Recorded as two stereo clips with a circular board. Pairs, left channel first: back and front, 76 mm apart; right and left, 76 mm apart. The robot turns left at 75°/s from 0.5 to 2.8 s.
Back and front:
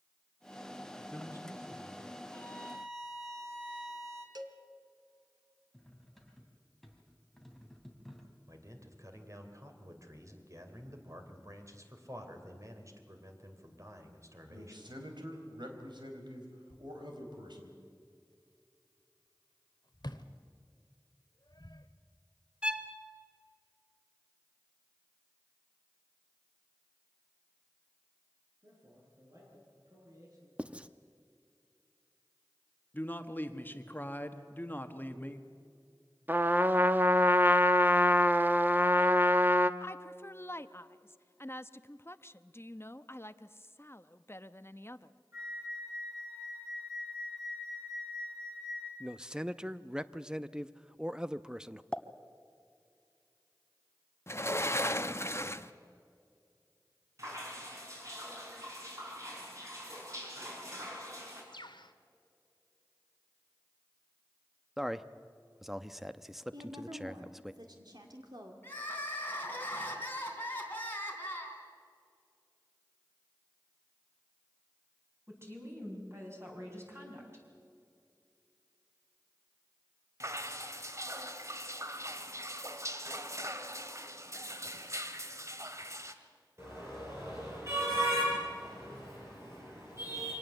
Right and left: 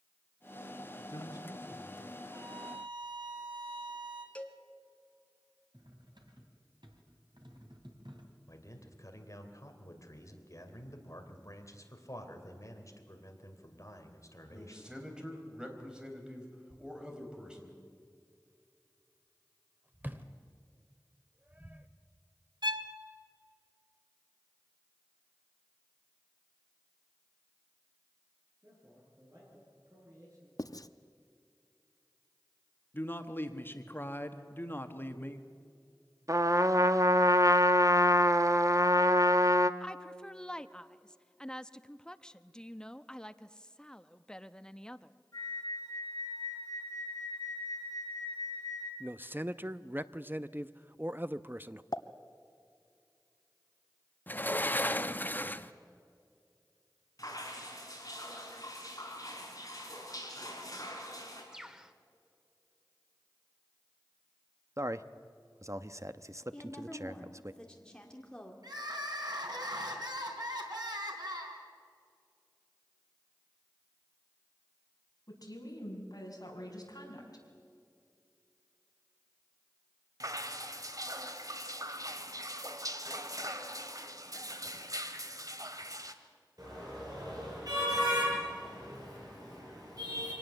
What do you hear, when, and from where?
1.0 s a man speaking: 100° right, 2.5 m; by 2.0 s 175° right, 2.5 m
2.3 s a violin: 125° left, 5 m; by 4.2 s 90° left, 5 m
4.3 s a cowbell: 20° right, 1.3 m
5.7 s cutlery clinking: 95° left, 2.5 m
8.5 s a man speaking: 45° right, 3 m
14.5 s a man speaking: 10° left, 4 m
16.7 s a thud: 155° left, 1.2 m
22.6 s a violin: 75° left, 1.1 m
28.6 s a man speaking: 45° left, 9.5 m
30.6 s writing: 70° right, 0.7 m
32.9 s a man speaking: 130° right, 1.3 m
36.3 s a trumpet: 60° left, 0.8 m
39.8 s a woman speaking: 160° right, 0.6 m
45.3 s a flute: 50° right, 8 m
49.0 s a man speaking: 65° left, 0.5 m
51.9 s a pop: 105° right, 0.8 m
54.3 s a sliding door: 145° right, 0.7 m
57.2 s dripping: 50° right, 5.5 m
61.5 s a bird: 170° left, 1.1 m
64.8 s a man speaking: 85° left, 0.7 m
66.5 s a woman speaking: 15° right, 2 m
68.6 s crying: 115° left, 3.5 m
75.3 s a woman speaking: 55° right, 5.5 m
80.2 s dripping: 50° left, 1.4 m
86.6 s a car horn: 55° left, 8.5 m